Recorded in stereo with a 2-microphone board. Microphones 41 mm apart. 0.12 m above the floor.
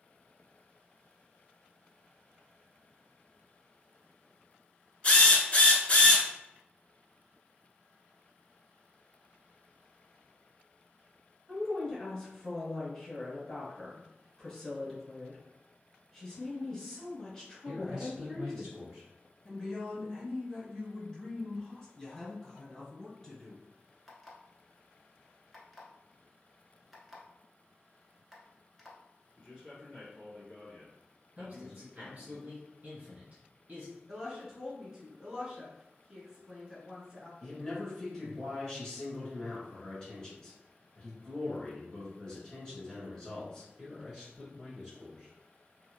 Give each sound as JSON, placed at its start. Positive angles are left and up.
{"t": 5.0, "sound": "a drill", "side_deg": 30, "distance_m": 0.6}
{"t": 11.5, "sound": "a woman speaking", "side_deg": 10, "distance_m": 1.6}
{"t": 17.6, "sound": "a man speaking", "side_deg": -15, "distance_m": 1.6}
{"t": 19.4, "sound": "a woman speaking", "side_deg": 10, "distance_m": 1.7}
{"t": 22.0, "sound": "a man speaking", "side_deg": 10, "distance_m": 1.8}
{"t": 24.1, "sound": "an alarm clock", "side_deg": 0, "distance_m": 0.7}
{"t": 29.4, "sound": "a man speaking", "side_deg": -20, "distance_m": 1.9}
{"t": 31.4, "sound": "a man speaking", "side_deg": -35, "distance_m": 1.8}
{"t": 34.1, "sound": "a woman speaking", "side_deg": -20, "distance_m": 1.2}
{"t": 37.4, "sound": "a man speaking", "side_deg": 20, "distance_m": 1.4}
{"t": 43.8, "sound": "a man speaking", "side_deg": -5, "distance_m": 1.7}